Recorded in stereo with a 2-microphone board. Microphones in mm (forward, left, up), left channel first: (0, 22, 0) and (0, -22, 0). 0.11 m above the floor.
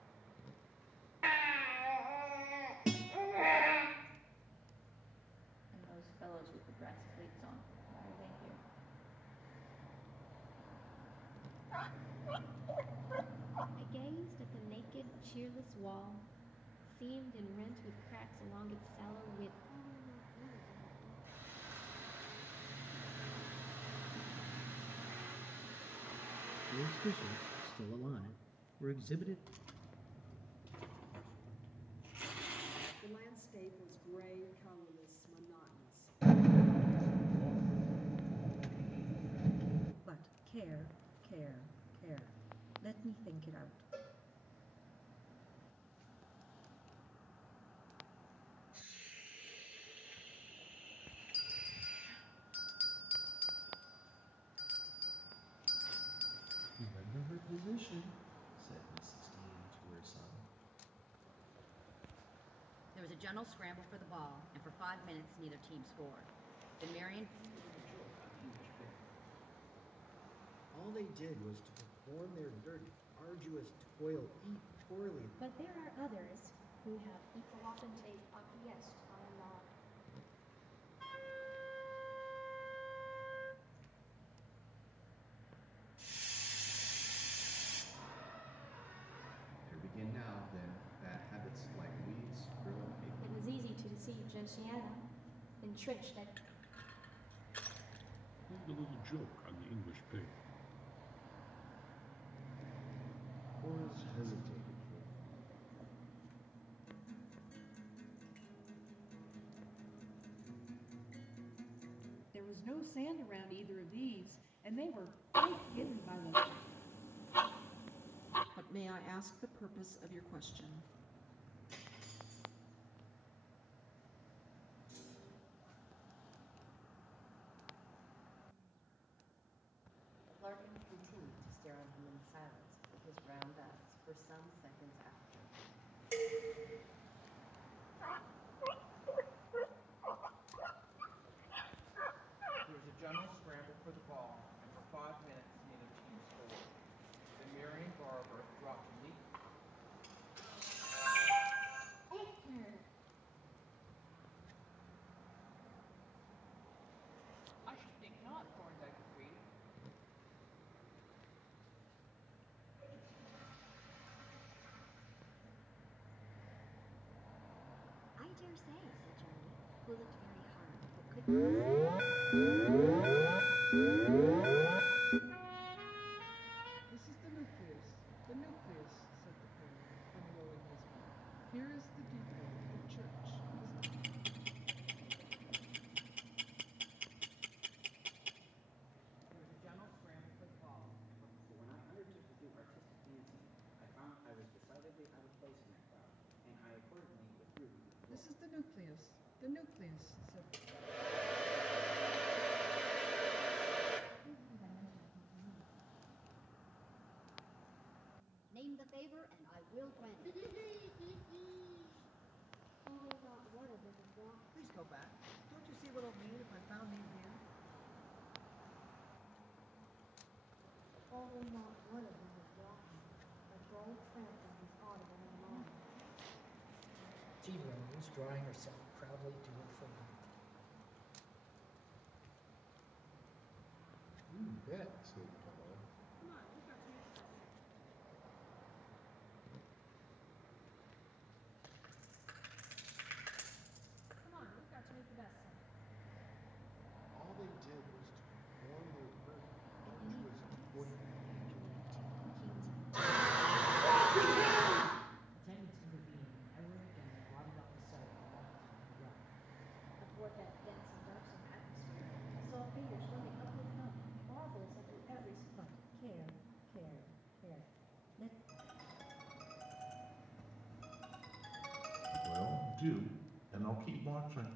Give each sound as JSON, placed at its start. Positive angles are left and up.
{"t": 1.2, "sound": "a baby crying", "side_deg": -80, "distance_m": 5.0}
{"t": 2.9, "sound": "a guitar", "side_deg": -20, "distance_m": 2.5}
{"t": 5.7, "sound": "a woman speaking", "side_deg": -45, "distance_m": 10.0}
{"t": 11.7, "sound": "a squeak", "side_deg": 20, "distance_m": 0.8}
{"t": 13.8, "sound": "a woman speaking", "side_deg": 15, "distance_m": 1.8}
{"t": 19.7, "sound": "a woman speaking", "side_deg": 10, "distance_m": 3.0}
{"t": 21.2, "sound": "sawing", "side_deg": -70, "distance_m": 8.5}
{"t": 26.7, "sound": "a man speaking", "side_deg": 25, "distance_m": 1.3}
{"t": 29.5, "sound": "tearing paper", "side_deg": -60, "distance_m": 2.0}
{"t": 33.0, "sound": "a woman speaking", "side_deg": 20, "distance_m": 1.9}
{"t": 36.2, "sound": "a door slam", "side_deg": 5, "distance_m": 1.0}
{"t": 40.0, "sound": "a woman speaking", "side_deg": -20, "distance_m": 1.2}
{"t": 43.9, "sound": "a cowbell", "side_deg": -30, "distance_m": 6.0}
{"t": 48.7, "sound": "a hiss", "side_deg": -35, "distance_m": 1.7}
{"t": 51.3, "sound": "a bell", "side_deg": -45, "distance_m": 1.3}
{"t": 56.8, "sound": "a man speaking", "side_deg": -55, "distance_m": 3.0}
{"t": 63.0, "sound": "a woman speaking", "side_deg": -20, "distance_m": 1.1}
{"t": 67.4, "sound": "a man speaking", "side_deg": -40, "distance_m": 9.5}
{"t": 70.7, "sound": "a man speaking", "side_deg": 25, "distance_m": 1.9}
{"t": 75.4, "sound": "a woman speaking", "side_deg": -45, "distance_m": 2.0}
{"t": 77.5, "sound": "a woman speaking", "side_deg": -25, "distance_m": 4.5}
{"t": 81.0, "sound": "a flute", "side_deg": 0, "distance_m": 0.8}
{"t": 86.0, "sound": "a hiss", "side_deg": -45, "distance_m": 3.0}
{"t": 87.9, "sound": "a squeak", "side_deg": -60, "distance_m": 2.5}
{"t": 89.6, "sound": "a man speaking", "side_deg": -5, "distance_m": 4.5}
{"t": 93.2, "sound": "a woman speaking", "side_deg": -65, "distance_m": 4.0}
{"t": 96.4, "sound": "crushing", "side_deg": 35, "distance_m": 2.0}
{"t": 98.5, "sound": "a man speaking", "side_deg": 20, "distance_m": 1.4}
{"t": 103.6, "sound": "a man speaking", "side_deg": -40, "distance_m": 6.0}
{"t": 106.9, "sound": "a guitar", "side_deg": 25, "distance_m": 1.5}
{"t": 112.3, "sound": "a woman speaking", "side_deg": 40, "distance_m": 1.7}
{"t": 115.3, "sound": "ticking", "side_deg": 75, "distance_m": 0.6}
{"t": 118.5, "sound": "a woman speaking", "side_deg": 5, "distance_m": 1.6}
{"t": 121.7, "sound": "cutlery clinking", "side_deg": -15, "distance_m": 4.0}
{"t": 124.9, "sound": "a clunk", "side_deg": -65, "distance_m": 5.5}
{"t": 130.4, "sound": "a woman speaking", "side_deg": -75, "distance_m": 7.0}
{"t": 136.1, "sound": "dishes clattering", "side_deg": -70, "distance_m": 2.5}
{"t": 138.0, "sound": "a squeak", "side_deg": 55, "distance_m": 0.6}
{"t": 142.7, "sound": "a woman speaking", "side_deg": -50, "distance_m": 5.5}
{"t": 149.3, "sound": "a camera shutter", "side_deg": -70, "distance_m": 6.5}
{"t": 152.1, "sound": "a child speaking", "side_deg": -20, "distance_m": 2.5}
{"t": 157.7, "sound": "a woman speaking", "side_deg": -20, "distance_m": 4.5}
{"t": 162.8, "sound": "a toilet flushing", "side_deg": -65, "distance_m": 5.0}
{"t": 168.2, "sound": "a woman speaking", "side_deg": -10, "distance_m": 1.1}
{"t": 171.3, "sound": "an alarm", "side_deg": -20, "distance_m": 1.2}
{"t": 175.3, "sound": "a trumpet", "side_deg": -60, "distance_m": 2.0}
{"t": 176.9, "sound": "a woman speaking", "side_deg": -15, "distance_m": 2.0}
{"t": 183.8, "sound": "ticking", "side_deg": -30, "distance_m": 0.9}
{"t": 189.3, "sound": "a woman speaking", "side_deg": -45, "distance_m": 4.5}
{"t": 191.5, "sound": "a man speaking", "side_deg": -30, "distance_m": 8.0}
{"t": 198.1, "sound": "a woman speaking", "side_deg": -20, "distance_m": 1.5}
{"t": 200.5, "sound": "a hair dryer", "side_deg": -20, "distance_m": 2.5}
{"t": 204.1, "sound": "a woman speaking", "side_deg": -55, "distance_m": 5.0}
{"t": 208.5, "sound": "a woman speaking", "side_deg": -50, "distance_m": 2.0}
{"t": 210.2, "sound": "laughter", "side_deg": -35, "distance_m": 2.5}
{"t": 212.8, "sound": "a woman speaking", "side_deg": -45, "distance_m": 3.5}
{"t": 214.6, "sound": "a man speaking", "side_deg": -20, "distance_m": 1.7}
{"t": 221.1, "sound": "a woman speaking", "side_deg": -70, "distance_m": 5.0}
{"t": 225.2, "sound": "a woman speaking", "side_deg": -70, "distance_m": 5.5}
{"t": 227.4, "sound": "a man speaking", "side_deg": -10, "distance_m": 4.0}
{"t": 234.3, "sound": "a man speaking", "side_deg": 5, "distance_m": 2.5}
{"t": 236.2, "sound": "a woman speaking", "side_deg": 35, "distance_m": 1.7}
{"t": 241.6, "sound": "a crack", "side_deg": -85, "distance_m": 6.5}
{"t": 244.2, "sound": "a woman speaking", "side_deg": -25, "distance_m": 4.0}
{"t": 247.2, "sound": "a man speaking", "side_deg": -10, "distance_m": 4.0}
{"t": 249.8, "sound": "a woman speaking", "side_deg": 5, "distance_m": 2.5}
{"t": 252.9, "sound": "a scream", "side_deg": -55, "distance_m": 3.0}
{"t": 255.3, "sound": "a man speaking", "side_deg": -20, "distance_m": 5.5}
{"t": 260.0, "sound": "a woman speaking", "side_deg": -75, "distance_m": 7.5}
{"t": 265.6, "sound": "a woman speaking", "side_deg": -15, "distance_m": 2.5}
{"t": 268.5, "sound": "a ringtone", "side_deg": -5, "distance_m": 4.0}
{"t": 272.2, "sound": "a man speaking", "side_deg": -75, "distance_m": 4.5}